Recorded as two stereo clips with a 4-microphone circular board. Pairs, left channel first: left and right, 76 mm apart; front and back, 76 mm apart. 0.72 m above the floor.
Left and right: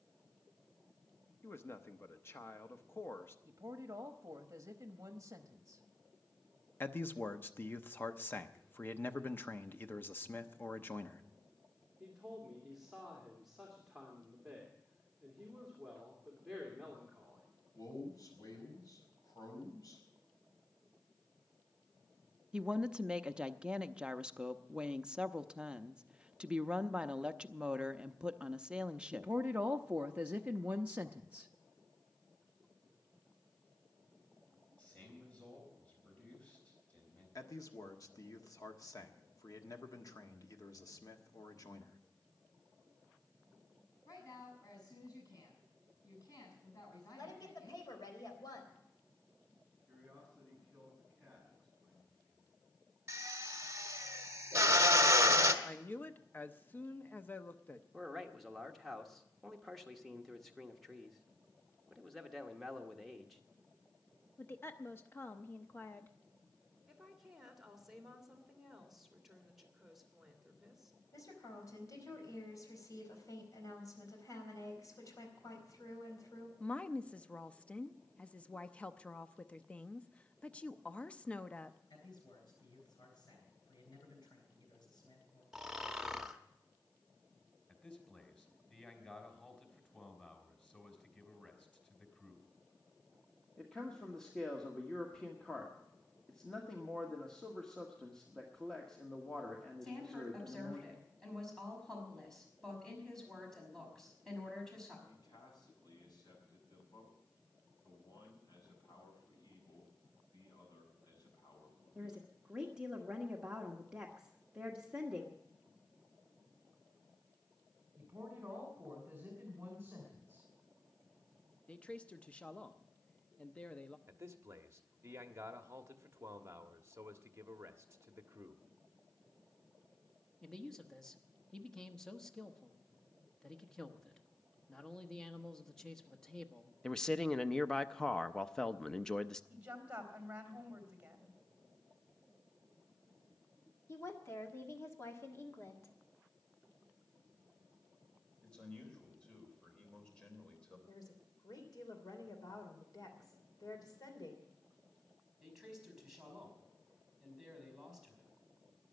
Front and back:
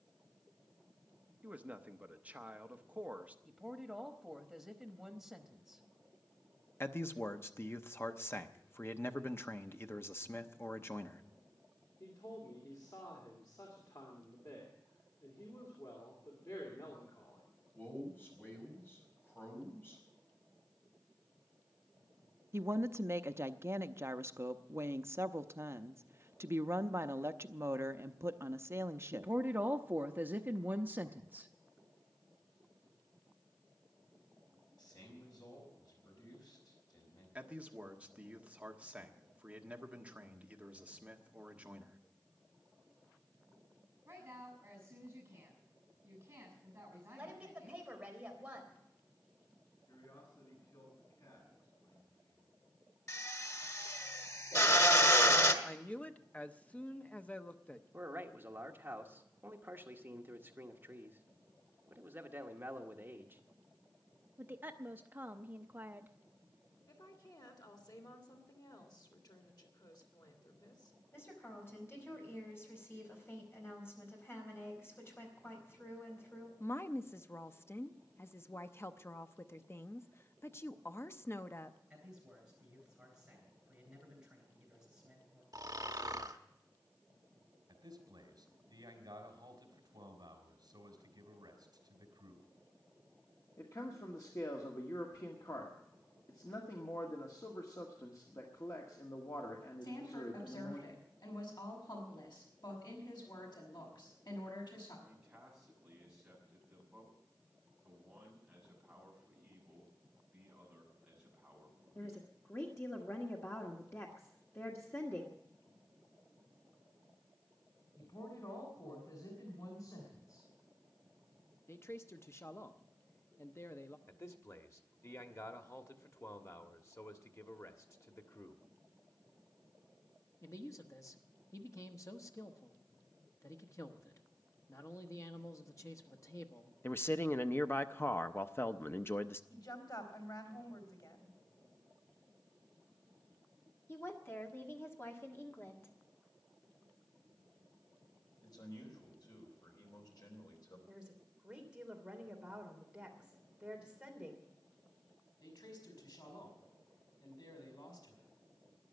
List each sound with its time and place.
1.4 s a man speaking: 120° left, 0.9 m
3.5 s a woman speaking: 90° right, 1.0 m
6.8 s a man speaking: 40° left, 0.8 m
12.0 s a man speaking: 5° right, 2.5 m
17.8 s a man speaking: 60° left, 5 m
22.5 s a woman speaking: 160° right, 0.6 m
29.1 s a woman speaking: 140° right, 0.5 m
34.8 s a man speaking: 20° left, 4.5 m
37.4 s a man speaking: 110° left, 1.4 m
44.0 s a woman speaking: 120° left, 6.5 m
47.2 s a woman speaking: 105° left, 4 m
49.9 s a man speaking: 10° left, 6 m
53.1 s a drill: 40° right, 1.4 m
55.6 s a man speaking: 50° left, 0.8 m
57.9 s a man speaking: straight behind, 1.2 m
64.4 s a woman speaking: 130° left, 0.6 m
66.9 s a woman speaking: 5° right, 3 m
71.1 s a woman speaking: 55° left, 4.5 m
76.6 s a woman speaking: 25° left, 0.7 m
81.9 s a man speaking: 100° left, 9.5 m
85.5 s snoring: 170° right, 1.0 m
87.7 s a man speaking: 165° left, 3 m
93.6 s a man speaking: 10° left, 1.7 m
99.8 s a woman speaking: 5° left, 6 m
105.1 s a man speaking: 100° left, 6 m
112.0 s a woman speaking: 20° right, 1.3 m
118.0 s a woman speaking: 25° right, 3 m
121.7 s a man speaking: 25° left, 0.7 m
124.1 s a man speaking: 40° right, 1.2 m
130.4 s a man speaking: 10° left, 1.2 m
136.8 s a man speaking: 15° left, 0.6 m
139.5 s a woman speaking: 20° right, 3 m
143.9 s a woman speaking: 45° left, 1.9 m
148.4 s a man speaking: 15° left, 4 m
150.9 s a woman speaking: 105° left, 3 m
155.4 s a man speaking: 10° right, 5 m